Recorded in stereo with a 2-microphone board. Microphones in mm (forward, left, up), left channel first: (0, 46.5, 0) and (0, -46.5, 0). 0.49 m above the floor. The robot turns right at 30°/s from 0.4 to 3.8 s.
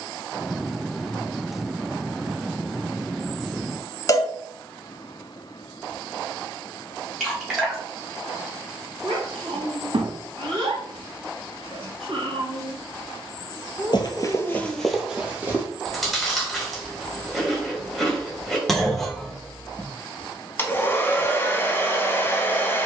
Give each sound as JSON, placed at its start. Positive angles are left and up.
{"t": 4.1, "sound": "a cowbell", "side_deg": 35, "distance_m": 0.6}
{"t": 7.2, "sound": "dripping", "side_deg": -5, "distance_m": 1.3}
{"t": 9.0, "sound": "a child speaking", "side_deg": -65, "distance_m": 2.0}
{"t": 13.9, "sound": "running footsteps", "side_deg": 55, "distance_m": 0.7}
{"t": 15.8, "sound": "chewing", "side_deg": 0, "distance_m": 1.1}
{"t": 18.7, "sound": "a clunk", "side_deg": 0, "distance_m": 0.7}
{"t": 20.6, "sound": "a hair dryer", "side_deg": 25, "distance_m": 0.7}